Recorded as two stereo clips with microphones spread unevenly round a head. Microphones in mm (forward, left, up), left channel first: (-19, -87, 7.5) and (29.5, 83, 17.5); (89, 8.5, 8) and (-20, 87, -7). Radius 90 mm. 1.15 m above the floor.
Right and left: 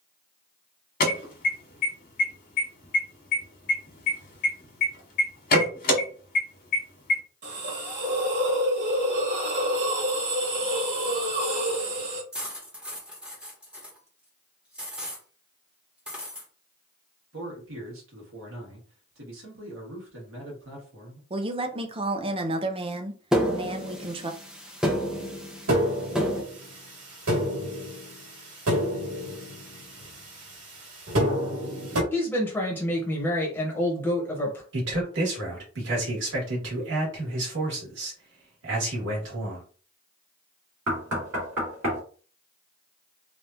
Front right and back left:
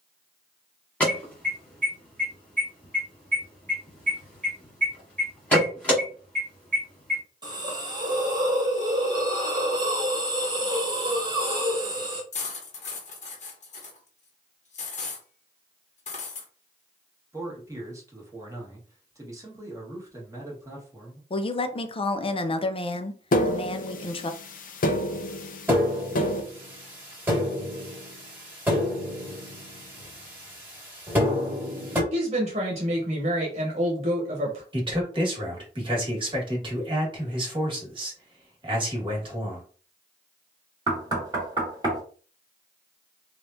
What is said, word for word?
For it appears to the foreign eye to be simply a roofed and matted platform. Will you let me call in another man? A man we can trust? He's been trying to make me marry an old goat of a... He took this route because he expected to add to his forces as he went along.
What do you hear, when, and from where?
1.0 s an alarm: 120° right, 1.5 m
7.4 s a hiss: 85° left, 1.5 m
12.3 s cutlery clinking: 10° right, 1.1 m
17.3 s a man speaking: 80° left, 1.6 m
21.3 s a woman speaking: 15° left, 0.6 m
23.3 s tapping: 15° right, 0.6 m
25.7 s tapping: 70° left, 1.9 m
32.1 s a woman speaking: straight behind, 0.8 m
34.7 s a man speaking: 95° left, 1.7 m
40.9 s knocking: 80° left, 1.8 m